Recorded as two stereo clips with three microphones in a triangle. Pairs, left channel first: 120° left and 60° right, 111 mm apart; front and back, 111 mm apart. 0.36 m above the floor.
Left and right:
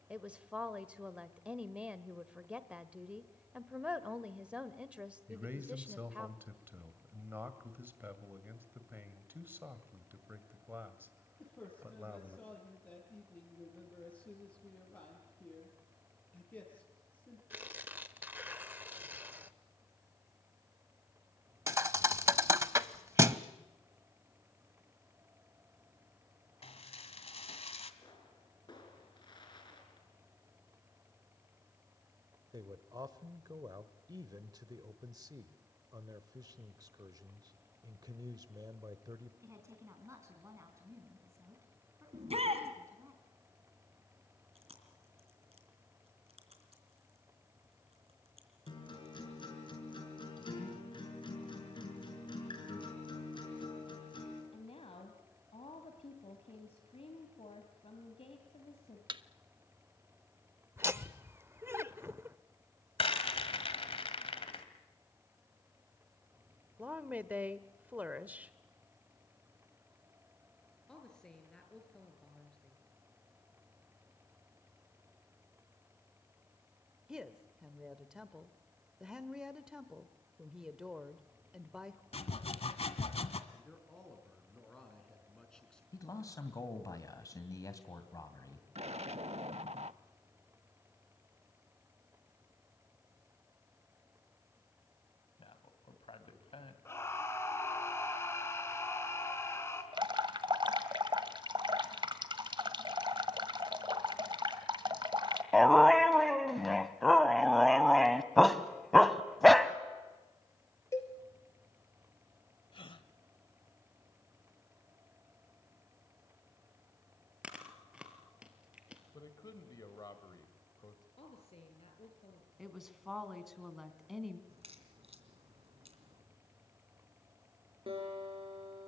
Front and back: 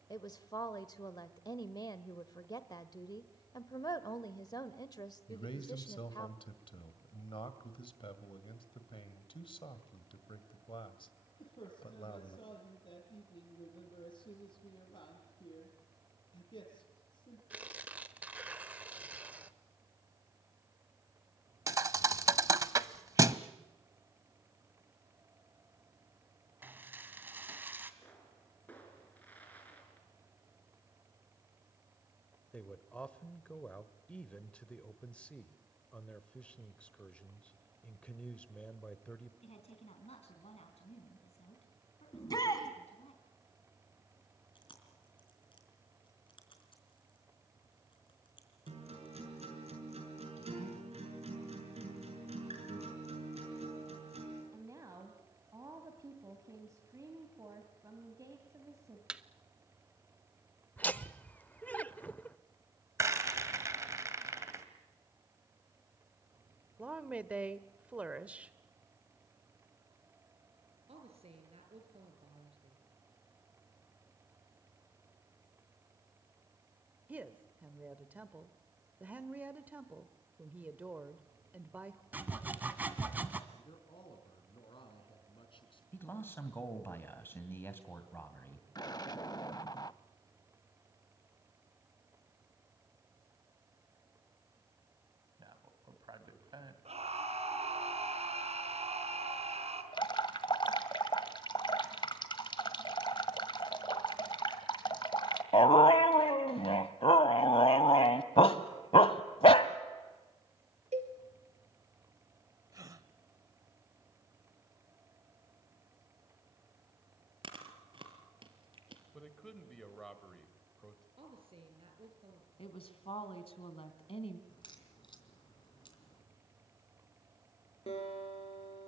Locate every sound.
0.1 s a woman speaking: 15° left, 1.2 m
5.3 s a man speaking: 5° left, 2 m
11.4 s a man speaking: 45° left, 7 m
17.5 s tearing paper: 120° right, 1.1 m
21.7 s a thud: 125° right, 0.8 m
26.6 s dishes clattering: 110° left, 1.7 m
28.0 s a pop: 75° left, 5 m
32.5 s a man speaking: 70° right, 1.1 m
39.4 s a woman speaking: straight ahead, 4 m
42.1 s a shout: 50° right, 3 m
44.5 s chewing: 40° right, 4 m
48.7 s a guitar: 160° left, 6 m
54.5 s a woman speaking: 125° left, 3 m
59.1 s a thud: 100° right, 0.6 m
60.8 s laughter: 50° right, 0.8 m
63.0 s a rattle: 120° left, 2.5 m
66.8 s a woman speaking: 120° right, 1.1 m
70.9 s a woman speaking: 155° right, 5 m
77.1 s a woman speaking: 135° right, 1.2 m
82.1 s sawing: 105° left, 1.7 m
83.5 s a man speaking: 35° left, 5 m
85.9 s a man speaking: 65° left, 2.5 m
88.8 s an explosion: 50° right, 0.5 m
95.4 s a man speaking: 140° left, 2.5 m
96.8 s a scream: 175° right, 4.5 m
99.9 s dripping: 30° right, 1.7 m
105.5 s a dog barking: 30° left, 1.1 m
110.9 s a cowbell: 175° right, 2.5 m
112.7 s a gasp: 130° left, 1.2 m
117.4 s chewing: 140° right, 2.5 m
119.1 s a man speaking: 85° left, 2 m
121.2 s a woman speaking: 145° left, 5.5 m
122.6 s a woman speaking: 25° left, 3 m
124.5 s a crack: 40° right, 3 m
127.9 s a guitar: 25° right, 5.5 m